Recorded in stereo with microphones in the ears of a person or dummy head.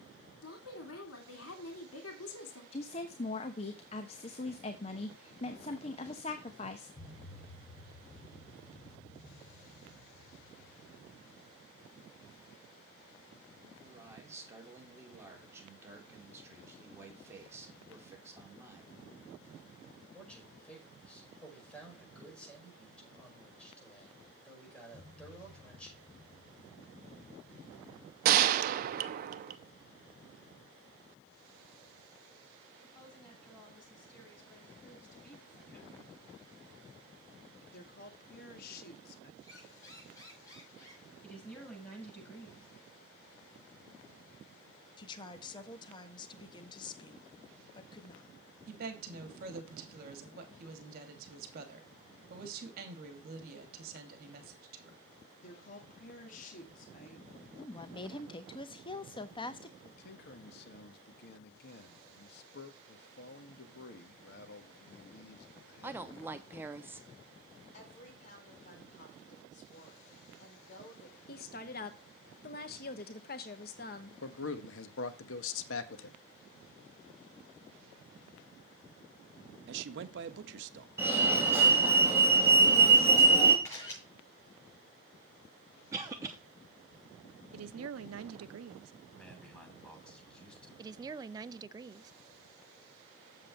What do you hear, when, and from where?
0.4 s a woman speaking: 85° left, 3 m
2.7 s a woman speaking: 35° left (ahead or behind), 0.9 m
7.0 s an explosion: 30° left (ahead or behind), 2 m
13.8 s a man speaking: 15° right (ahead or behind), 3.5 m
20.1 s a man speaking: 5° left (ahead or behind), 5.5 m
24.9 s an explosion: 10° left (ahead or behind), 6 m
28.2 s a gunshot: 55° right (ahead or behind), 0.6 m
32.8 s a woman speaking: 5° left (ahead or behind), 7 m
37.7 s a woman speaking: 55° left (ahead or behind), 1.8 m
39.4 s a squeak: 20° left (ahead or behind), 6 m
41.2 s a woman speaking: 5° left (ahead or behind), 7 m
45.0 s a woman speaking: 25° left (ahead or behind), 1.5 m
48.7 s a woman speaking: 55° right (ahead or behind), 2.5 m
55.4 s a woman speaking: 45° left (ahead or behind), 1.9 m
57.6 s a woman speaking: 30° left (ahead or behind), 0.7 m
59.8 s a man speaking: 60° left (ahead or behind), 1.5 m
65.8 s a woman speaking: 5° right (ahead or behind), 0.7 m
67.7 s a woman speaking: 40° left (ahead or behind), 4 m
71.3 s a woman speaking: 50° left (ahead or behind), 1.0 m
74.2 s a man speaking: 75° left (ahead or behind), 1.2 m
79.7 s a man speaking: 70° right (ahead or behind), 1.0 m
81.0 s a fire alarm: 10° right (ahead or behind), 3 m
83.7 s a camera shutter: 15° left (ahead or behind), 5.5 m
85.9 s a cough: 10° right (ahead or behind), 0.8 m
87.5 s a woman speaking: 85° right, 0.6 m
89.1 s a man speaking: 5° left (ahead or behind), 8 m
90.8 s a woman speaking: 20° right (ahead or behind), 0.5 m